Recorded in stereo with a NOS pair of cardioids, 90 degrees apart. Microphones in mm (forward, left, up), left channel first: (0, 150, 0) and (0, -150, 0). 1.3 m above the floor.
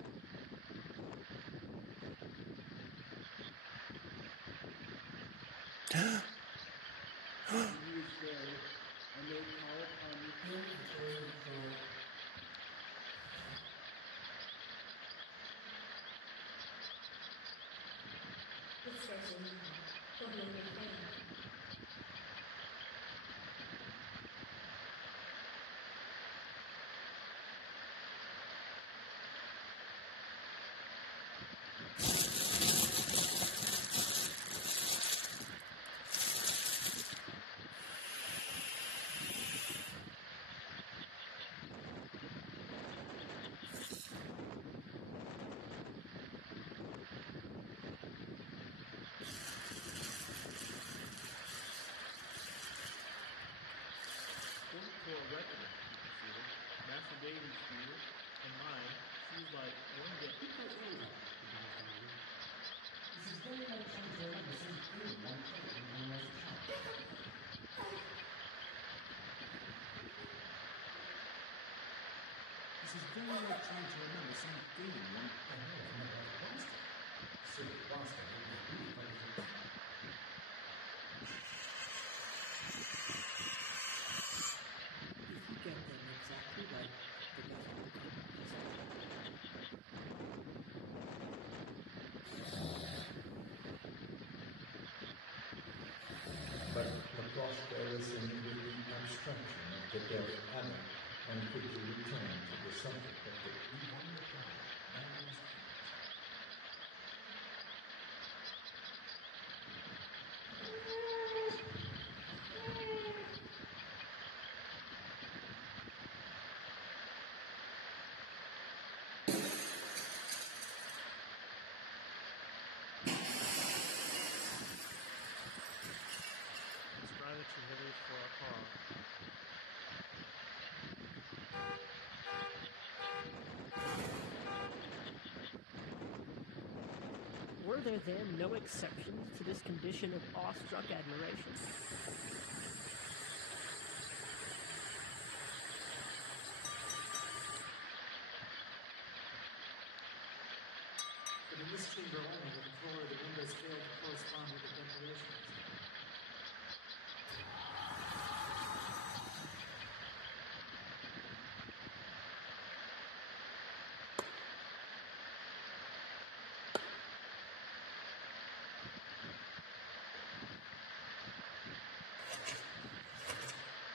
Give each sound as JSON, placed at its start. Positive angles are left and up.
{"t": 5.9, "sound": "a gasp", "azimuth_deg": -30, "distance_m": 0.5}
{"t": 7.7, "sound": "a woman speaking", "azimuth_deg": 35, "distance_m": 2.5}
{"t": 10.4, "sound": "a drawer", "azimuth_deg": -50, "distance_m": 4.5}
{"t": 18.8, "sound": "a woman speaking", "azimuth_deg": 35, "distance_m": 6.0}
{"t": 32.0, "sound": "crumpling", "azimuth_deg": 20, "distance_m": 1.0}
{"t": 37.7, "sound": "a hiss", "azimuth_deg": 35, "distance_m": 2.5}
{"t": 43.7, "sound": "a dropped coin", "azimuth_deg": -65, "distance_m": 4.5}
{"t": 49.2, "sound": "crumpling", "azimuth_deg": 0, "distance_m": 5.5}
{"t": 54.7, "sound": "a man speaking", "azimuth_deg": 45, "distance_m": 2.0}
{"t": 60.4, "sound": "a man speaking", "azimuth_deg": -55, "distance_m": 3.0}
{"t": 63.1, "sound": "a man speaking", "azimuth_deg": -10, "distance_m": 7.5}
{"t": 66.7, "sound": "a gasp", "azimuth_deg": -25, "distance_m": 5.0}
{"t": 72.8, "sound": "a man speaking", "azimuth_deg": 70, "distance_m": 1.9}
{"t": 75.5, "sound": "a man speaking", "azimuth_deg": -45, "distance_m": 6.5}
{"t": 79.4, "sound": "a snare drum", "azimuth_deg": 15, "distance_m": 2.0}
{"t": 81.2, "sound": "cutlery clinking", "azimuth_deg": 10, "distance_m": 1.2}
{"t": 85.3, "sound": "a man speaking", "azimuth_deg": -55, "distance_m": 2.5}
{"t": 92.3, "sound": "snoring", "azimuth_deg": 20, "distance_m": 0.7}
{"t": 96.7, "sound": "a man speaking", "azimuth_deg": 25, "distance_m": 5.5}
{"t": 103.7, "sound": "a man speaking", "azimuth_deg": 35, "distance_m": 8.5}
{"t": 110.5, "sound": "a cat meowing", "azimuth_deg": -10, "distance_m": 7.0}
{"t": 119.3, "sound": "breaking glass", "azimuth_deg": -65, "distance_m": 5.5}
{"t": 123.1, "sound": "breaking glass", "azimuth_deg": -60, "distance_m": 7.0}
{"t": 127.0, "sound": "a man speaking", "azimuth_deg": 60, "distance_m": 0.6}
{"t": 131.5, "sound": "an alarm", "azimuth_deg": 70, "distance_m": 2.0}
{"t": 133.8, "sound": "an explosion", "azimuth_deg": -60, "distance_m": 6.5}
{"t": 137.6, "sound": "a man speaking", "azimuth_deg": 60, "distance_m": 0.6}
{"t": 141.6, "sound": "boiling", "azimuth_deg": 15, "distance_m": 4.0}
{"t": 146.6, "sound": "a clink", "azimuth_deg": 60, "distance_m": 1.1}
{"t": 151.5, "sound": "a man speaking", "azimuth_deg": 50, "distance_m": 4.0}
{"t": 157.3, "sound": "a sliding door", "azimuth_deg": 55, "distance_m": 3.5}
{"t": 164.2, "sound": "chopping", "azimuth_deg": -15, "distance_m": 1.1}
{"t": 172.2, "sound": "scissors", "azimuth_deg": -25, "distance_m": 3.0}